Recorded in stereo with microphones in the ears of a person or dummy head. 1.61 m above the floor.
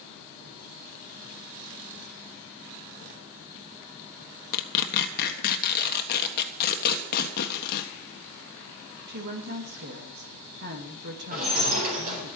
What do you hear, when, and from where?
4.5 s tearing paper: 55° left (ahead or behind), 1.4 m
9.1 s a woman speaking: 60° right (ahead or behind), 2.5 m
11.3 s dishes clattering: 45° right (ahead or behind), 4 m